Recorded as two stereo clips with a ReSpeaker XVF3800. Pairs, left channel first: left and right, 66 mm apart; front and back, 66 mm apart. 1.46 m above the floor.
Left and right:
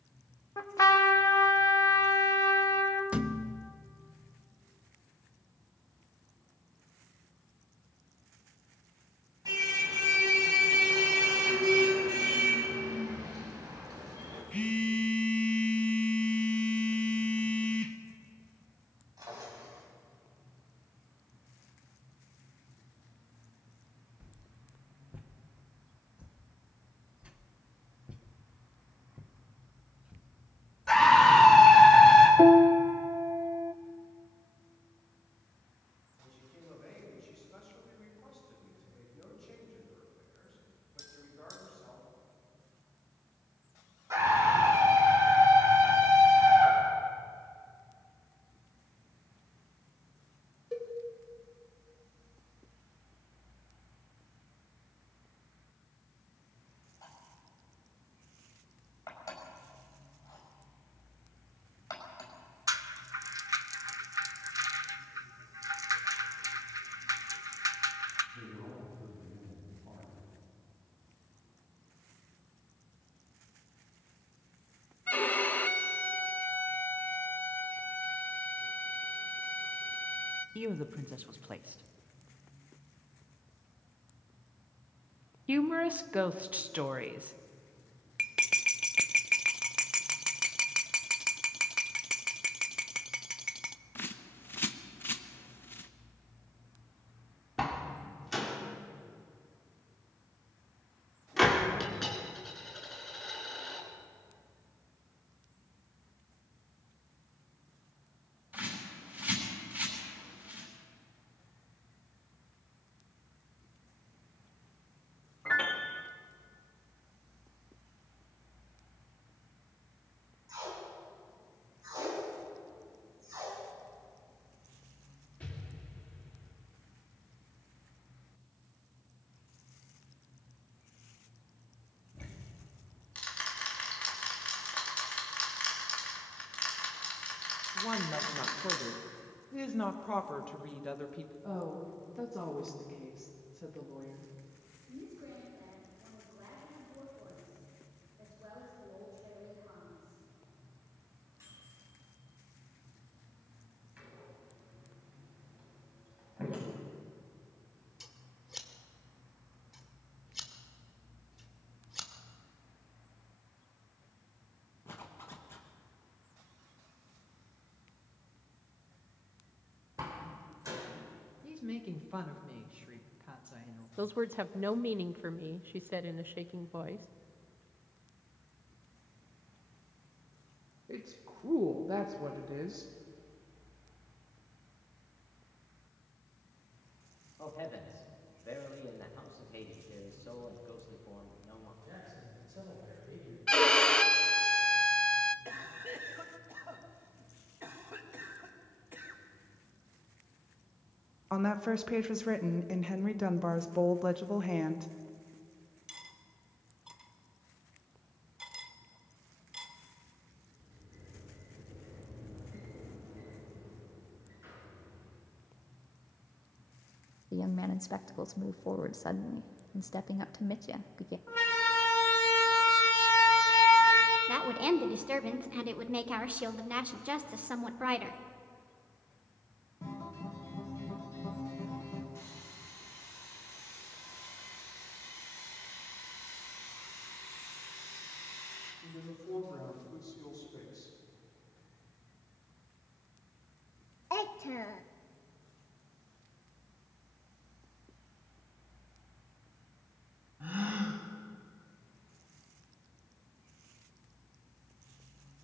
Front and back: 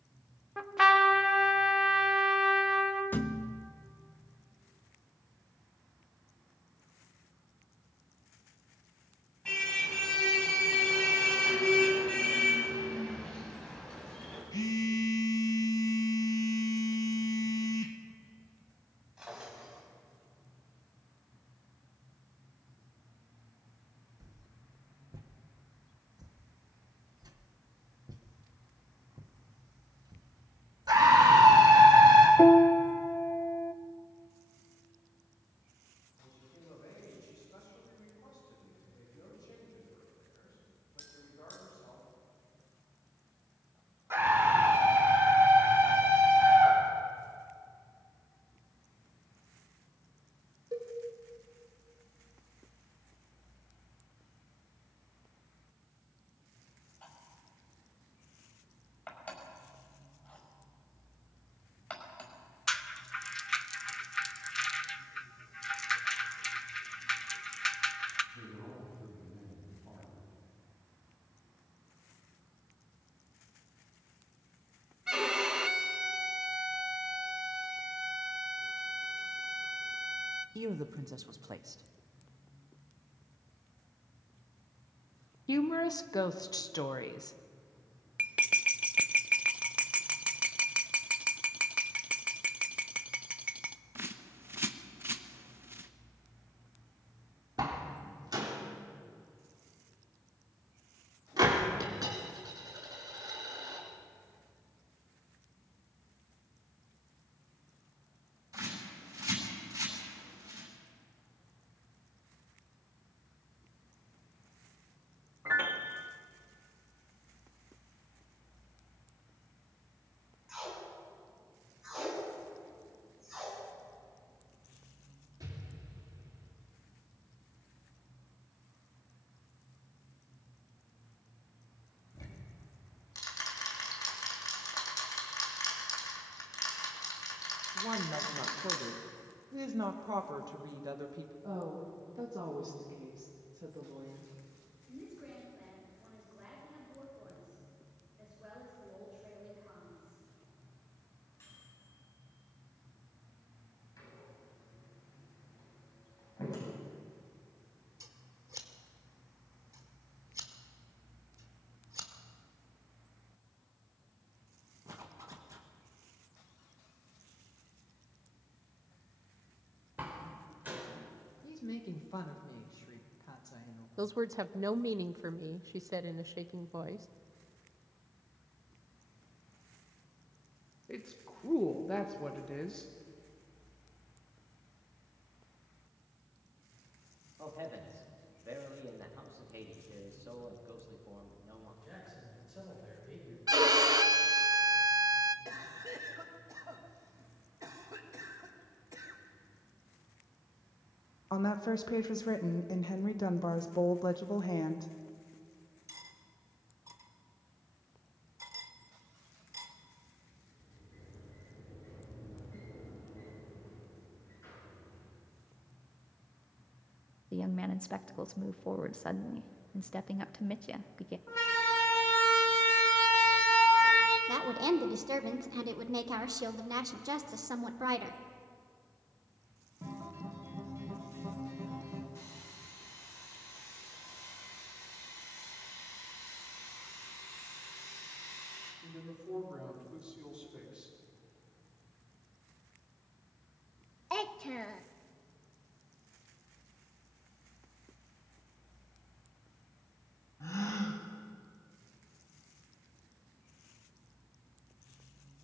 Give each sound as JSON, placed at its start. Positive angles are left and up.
{"t": 0.6, "sound": "a trumpet", "azimuth_deg": 100, "distance_m": 1.3}
{"t": 3.1, "sound": "a thud", "azimuth_deg": -30, "distance_m": 0.8}
{"t": 9.4, "sound": "a car horn", "azimuth_deg": -75, "distance_m": 5.5}
{"t": 14.5, "sound": "a phone buzzing", "azimuth_deg": 20, "distance_m": 1.2}
{"t": 19.2, "sound": "a drawer", "azimuth_deg": -100, "distance_m": 7.0}
{"t": 24.2, "sound": "a whoosh", "azimuth_deg": -160, "distance_m": 1.3}
{"t": 30.9, "sound": "a scream", "azimuth_deg": 175, "distance_m": 3.0}
{"t": 32.4, "sound": "a piano", "azimuth_deg": -55, "distance_m": 0.7}
{"t": 36.2, "sound": "a man speaking", "azimuth_deg": 10, "distance_m": 7.5}
{"t": 41.0, "sound": "a bell", "azimuth_deg": -60, "distance_m": 3.5}
{"t": 44.1, "sound": "a scream", "azimuth_deg": -130, "distance_m": 5.0}
{"t": 50.7, "sound": "a cowbell", "azimuth_deg": -170, "distance_m": 4.0}
{"t": 57.0, "sound": "cutlery clinking", "azimuth_deg": 70, "distance_m": 5.0}
{"t": 62.7, "sound": "a rattle", "azimuth_deg": -85, "distance_m": 0.7}
{"t": 68.3, "sound": "a man speaking", "azimuth_deg": -100, "distance_m": 8.0}
{"t": 75.1, "sound": "a violin", "azimuth_deg": 110, "distance_m": 0.7}
{"t": 80.5, "sound": "a man speaking", "azimuth_deg": -155, "distance_m": 0.8}
{"t": 85.5, "sound": "a woman speaking", "azimuth_deg": -20, "distance_m": 0.9}
{"t": 88.2, "sound": "cutlery clinking", "azimuth_deg": -150, "distance_m": 0.5}
{"t": 94.0, "sound": "a bird", "azimuth_deg": 140, "distance_m": 0.8}
{"t": 97.6, "sound": "a door slam", "azimuth_deg": 180, "distance_m": 3.0}
{"t": 101.8, "sound": "a dropped coin", "azimuth_deg": 175, "distance_m": 3.5}
{"t": 108.5, "sound": "a bird", "azimuth_deg": -150, "distance_m": 6.0}
{"t": 115.5, "sound": "a piano", "azimuth_deg": 155, "distance_m": 1.0}
{"t": 120.5, "sound": "tape being pulled", "azimuth_deg": -95, "distance_m": 7.5}
{"t": 125.4, "sound": "an explosion", "azimuth_deg": 160, "distance_m": 4.0}
{"t": 132.2, "sound": "ticking", "azimuth_deg": 25, "distance_m": 3.5}
{"t": 137.8, "sound": "a woman speaking", "azimuth_deg": 165, "distance_m": 1.8}
{"t": 141.4, "sound": "a woman speaking", "azimuth_deg": -170, "distance_m": 2.5}
{"t": 144.9, "sound": "a woman speaking", "azimuth_deg": -105, "distance_m": 7.5}
{"t": 151.4, "sound": "a microwave", "azimuth_deg": -50, "distance_m": 8.0}
{"t": 154.0, "sound": "a door slam", "azimuth_deg": -20, "distance_m": 8.5}
{"t": 158.0, "sound": "scissors", "azimuth_deg": -175, "distance_m": 1.7}
{"t": 164.9, "sound": "a zipper", "azimuth_deg": 140, "distance_m": 1.9}
{"t": 170.0, "sound": "a door slam", "azimuth_deg": -115, "distance_m": 4.5}
{"t": 171.4, "sound": "a woman speaking", "azimuth_deg": -20, "distance_m": 2.0}
{"t": 174.0, "sound": "a woman speaking", "azimuth_deg": -145, "distance_m": 0.6}
{"t": 180.9, "sound": "a woman speaking", "azimuth_deg": -80, "distance_m": 1.1}
{"t": 187.4, "sound": "a man speaking", "azimuth_deg": 135, "distance_m": 3.0}
{"t": 191.8, "sound": "a man speaking", "azimuth_deg": -100, "distance_m": 7.0}
{"t": 193.5, "sound": "a violin", "azimuth_deg": 165, "distance_m": 0.7}
{"t": 195.4, "sound": "a cough", "azimuth_deg": -145, "distance_m": 1.8}
{"t": 201.3, "sound": "a woman speaking", "azimuth_deg": -10, "distance_m": 1.1}
{"t": 205.9, "sound": "cutlery clinking", "azimuth_deg": -165, "distance_m": 1.2}
{"t": 210.5, "sound": "a sliding door", "azimuth_deg": -45, "distance_m": 9.5}
{"t": 217.3, "sound": "a woman speaking", "azimuth_deg": 75, "distance_m": 0.7}
{"t": 221.3, "sound": "a siren", "azimuth_deg": 40, "distance_m": 4.5}
{"t": 224.3, "sound": "a woman speaking", "azimuth_deg": -155, "distance_m": 1.1}
{"t": 229.8, "sound": "a guitar", "azimuth_deg": 135, "distance_m": 2.0}
{"t": 232.2, "sound": "sawing", "azimuth_deg": 45, "distance_m": 4.0}
{"t": 238.8, "sound": "a woman speaking", "azimuth_deg": 105, "distance_m": 4.0}
{"t": 244.1, "sound": "a child speaking", "azimuth_deg": 75, "distance_m": 0.6}
{"t": 250.4, "sound": "a gasp", "azimuth_deg": -35, "distance_m": 2.5}